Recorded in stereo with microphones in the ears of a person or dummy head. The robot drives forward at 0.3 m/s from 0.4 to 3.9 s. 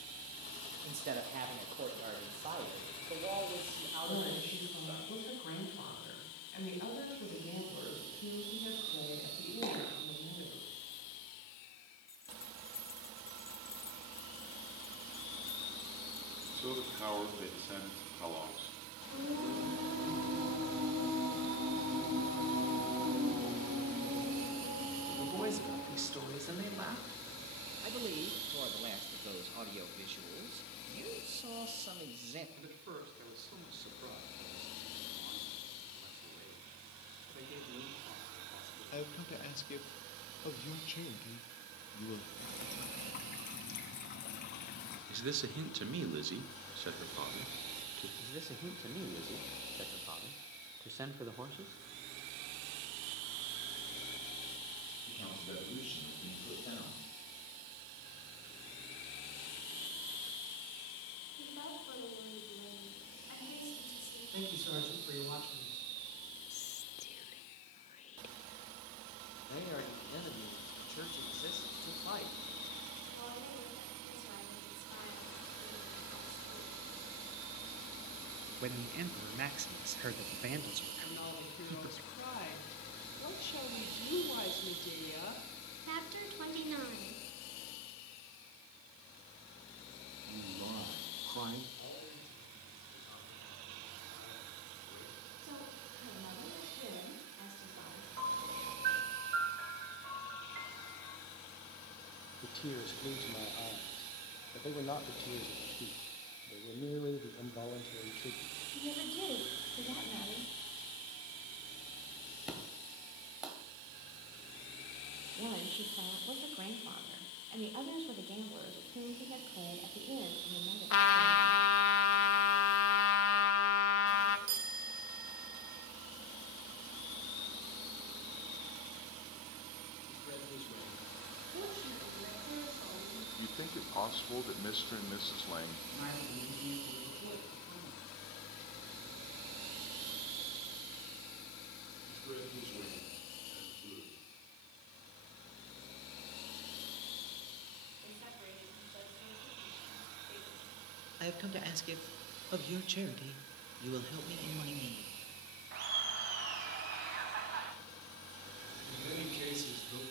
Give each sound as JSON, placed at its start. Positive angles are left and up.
{"t": 0.8, "sound": "a man speaking", "side_deg": -55, "distance_m": 1.0}
{"t": 4.0, "sound": "a woman speaking", "side_deg": 55, "distance_m": 7.0}
{"t": 9.6, "sound": "a dropped coin", "side_deg": 15, "distance_m": 4.0}
{"t": 12.1, "sound": "keys jangling", "side_deg": 10, "distance_m": 0.5}
{"t": 16.5, "sound": "a man speaking", "side_deg": -10, "distance_m": 1.8}
{"t": 19.1, "sound": "singing", "side_deg": -65, "distance_m": 7.0}
{"t": 25.1, "sound": "a woman speaking", "side_deg": -15, "distance_m": 3.0}
{"t": 27.8, "sound": "a man speaking", "side_deg": -35, "distance_m": 0.8}
{"t": 32.6, "sound": "a man speaking", "side_deg": -55, "distance_m": 2.5}
{"t": 38.9, "sound": "a man speaking", "side_deg": 45, "distance_m": 0.8}
{"t": 42.4, "sound": "dripping", "side_deg": 50, "distance_m": 1.0}
{"t": 45.1, "sound": "a man speaking", "side_deg": -65, "distance_m": 1.1}
{"t": 48.2, "sound": "a man speaking", "side_deg": -20, "distance_m": 0.7}
{"t": 55.0, "sound": "a man speaking", "side_deg": 30, "distance_m": 5.5}
{"t": 61.4, "sound": "a woman speaking", "side_deg": 65, "distance_m": 5.0}
{"t": 64.3, "sound": "a man speaking", "side_deg": -85, "distance_m": 5.5}
{"t": 66.5, "sound": "whispering", "side_deg": 40, "distance_m": 0.7}
{"t": 69.5, "sound": "a man speaking", "side_deg": 55, "distance_m": 1.4}
{"t": 73.1, "sound": "a woman speaking", "side_deg": -60, "distance_m": 7.0}
{"t": 78.6, "sound": "a man speaking", "side_deg": -45, "distance_m": 0.5}
{"t": 81.0, "sound": "a woman speaking", "side_deg": 60, "distance_m": 2.0}
{"t": 85.9, "sound": "a woman speaking", "side_deg": -75, "distance_m": 2.0}
{"t": 90.3, "sound": "a man speaking", "side_deg": -85, "distance_m": 1.3}
{"t": 91.8, "sound": "a man speaking", "side_deg": 80, "distance_m": 4.0}
{"t": 95.4, "sound": "a woman speaking", "side_deg": -70, "distance_m": 3.0}
{"t": 98.2, "sound": "a piano", "side_deg": -65, "distance_m": 4.5}
{"t": 102.4, "sound": "a man speaking", "side_deg": 20, "distance_m": 1.0}
{"t": 108.7, "sound": "a woman speaking", "side_deg": 5, "distance_m": 3.5}
{"t": 112.5, "sound": "an explosion", "side_deg": 0, "distance_m": 2.0}
{"t": 115.4, "sound": "a woman speaking", "side_deg": -35, "distance_m": 2.0}
{"t": 120.9, "sound": "a trumpet", "side_deg": 75, "distance_m": 0.9}
{"t": 124.5, "sound": "a chime", "side_deg": -60, "distance_m": 6.5}
{"t": 130.1, "sound": "a man speaking", "side_deg": 35, "distance_m": 2.5}
{"t": 131.5, "sound": "a woman speaking", "side_deg": -65, "distance_m": 2.0}
{"t": 133.4, "sound": "a man speaking", "side_deg": 20, "distance_m": 0.8}
{"t": 135.9, "sound": "a man speaking", "side_deg": -60, "distance_m": 9.0}
{"t": 142.1, "sound": "a man speaking", "side_deg": -35, "distance_m": 10.0}
{"t": 148.0, "sound": "a woman speaking", "side_deg": -40, "distance_m": 4.5}
{"t": 151.2, "sound": "a man speaking", "side_deg": -45, "distance_m": 1.0}
{"t": 155.7, "sound": "laughter", "side_deg": -60, "distance_m": 1.1}
{"t": 158.9, "sound": "a man speaking", "side_deg": -70, "distance_m": 5.5}